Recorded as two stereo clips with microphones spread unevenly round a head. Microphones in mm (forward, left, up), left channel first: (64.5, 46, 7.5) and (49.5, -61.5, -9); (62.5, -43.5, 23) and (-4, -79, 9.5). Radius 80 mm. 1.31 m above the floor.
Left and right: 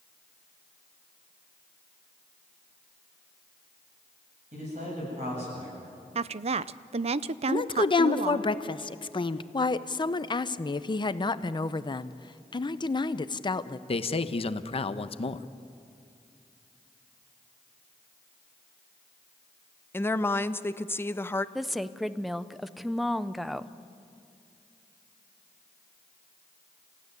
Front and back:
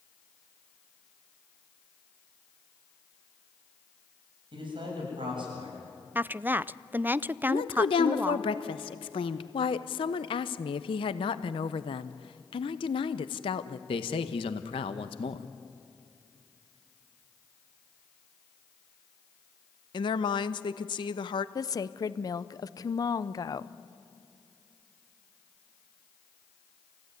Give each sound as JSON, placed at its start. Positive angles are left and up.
{"t": 4.5, "sound": "a man speaking", "azimuth_deg": -145, "distance_m": 8.5}
{"t": 6.2, "sound": "a woman speaking", "azimuth_deg": -90, "distance_m": 0.6}
{"t": 7.5, "sound": "a woman speaking", "azimuth_deg": 40, "distance_m": 1.1}
{"t": 9.5, "sound": "a woman speaking", "azimuth_deg": 35, "distance_m": 0.9}
{"t": 13.9, "sound": "a man speaking", "azimuth_deg": 50, "distance_m": 0.9}
{"t": 19.9, "sound": "a woman speaking", "azimuth_deg": 10, "distance_m": 0.9}
{"t": 21.6, "sound": "a woman speaking", "azimuth_deg": -10, "distance_m": 0.8}